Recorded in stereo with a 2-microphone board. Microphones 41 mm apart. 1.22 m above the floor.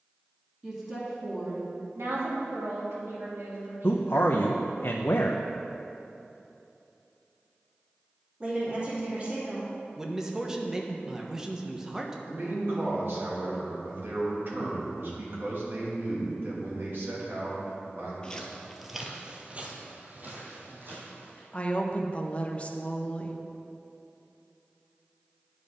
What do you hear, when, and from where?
0.6 s a woman speaking: 25° right (ahead or behind), 2.5 m
1.9 s a woman speaking: 75° right (ahead or behind), 2 m
3.8 s a man speaking: 60° left (ahead or behind), 0.5 m
8.4 s a woman speaking: 30° right (ahead or behind), 3 m
10.0 s a man speaking: 10° right (ahead or behind), 1.0 m
12.3 s a man speaking: 60° right (ahead or behind), 2.5 m
18.2 s footsteps: 20° left (ahead or behind), 1.2 m; by 21.4 s 55° right (ahead or behind), 3 m
21.5 s a woman speaking: 30° left (ahead or behind), 0.9 m